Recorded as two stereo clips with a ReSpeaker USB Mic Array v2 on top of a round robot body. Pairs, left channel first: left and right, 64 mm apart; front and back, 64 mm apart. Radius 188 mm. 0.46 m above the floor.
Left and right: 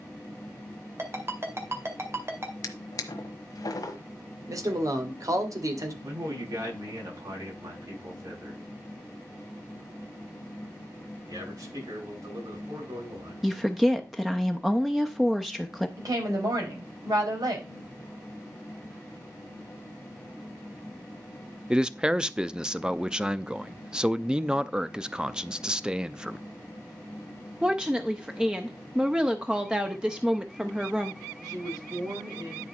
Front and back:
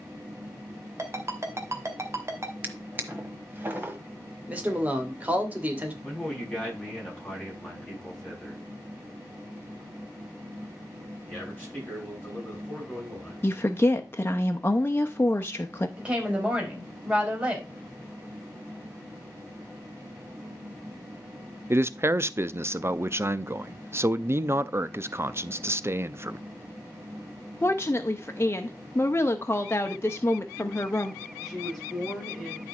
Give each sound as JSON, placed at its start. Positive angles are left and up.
{"t": 1.0, "sound": "a ringtone", "azimuth_deg": -140, "distance_m": 2.0}
{"t": 2.6, "sound": "a drawer", "azimuth_deg": 120, "distance_m": 1.2}
{"t": 4.5, "sound": "a man speaking", "azimuth_deg": -115, "distance_m": 2.5}
{"t": 6.0, "sound": "a man speaking", "azimuth_deg": -80, "distance_m": 5.5}
{"t": 11.2, "sound": "a man speaking", "azimuth_deg": -70, "distance_m": 8.0}
{"t": 13.4, "sound": "a woman speaking", "azimuth_deg": -5, "distance_m": 1.1}
{"t": 16.0, "sound": "a woman speaking", "azimuth_deg": -110, "distance_m": 4.5}
{"t": 21.7, "sound": "a man speaking", "azimuth_deg": -160, "distance_m": 0.8}
{"t": 27.6, "sound": "a woman speaking", "azimuth_deg": -20, "distance_m": 1.1}
{"t": 31.4, "sound": "a woman speaking", "azimuth_deg": -85, "distance_m": 8.5}